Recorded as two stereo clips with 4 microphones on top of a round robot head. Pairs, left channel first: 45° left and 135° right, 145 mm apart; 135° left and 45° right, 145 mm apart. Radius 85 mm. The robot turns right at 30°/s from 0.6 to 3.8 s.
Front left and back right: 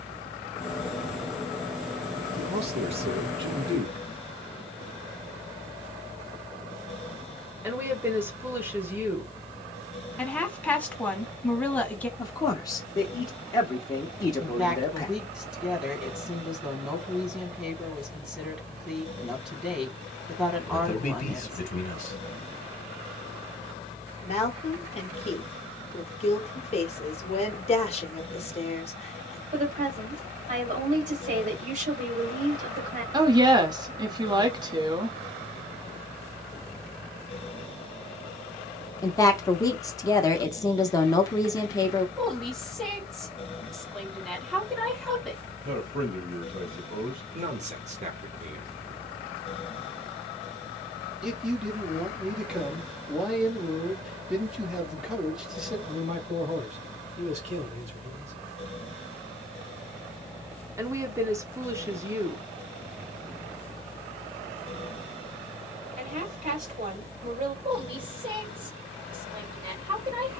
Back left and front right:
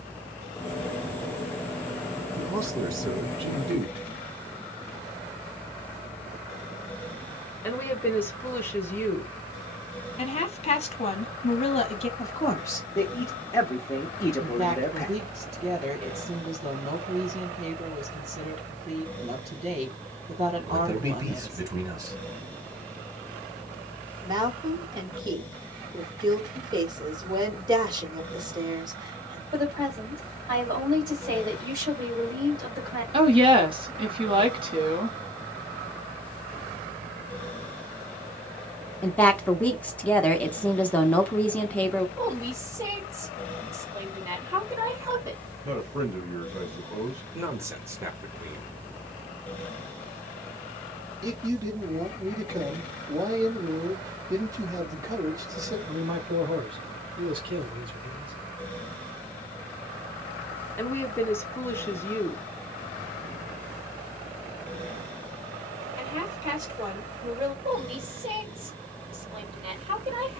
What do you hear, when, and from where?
2.3 s a man speaking: 120° right, 2 m; by 4.0 s 75° right, 2 m
7.6 s a woman speaking: straight behind, 1.2 m
10.2 s a woman speaking: 120° left, 1.1 m
12.2 s a man speaking: 85° left, 0.9 m
14.4 s a woman speaking: 55° right, 1.7 m
20.7 s a man speaking: 20° left, 1.5 m
24.2 s a woman speaking: 10° left, 1.2 m
29.5 s a woman speaking: 105° right, 2.5 m
33.1 s a woman speaking: 85° right, 1.1 m
39.0 s a woman speaking: 70° left, 1.0 m
42.2 s a woman speaking: 40° right, 1.3 m
45.6 s a man speaking: 115° right, 1.9 m
47.3 s a man speaking: 115° right, 1.3 m
51.2 s a man speaking: 55° right, 1.2 m
55.9 s a man speaking: 95° right, 1.9 m
60.8 s a woman speaking: 175° right, 0.7 m
66.0 s a woman speaking: 105° right, 2.5 m
67.6 s a woman speaking: 85° right, 1.8 m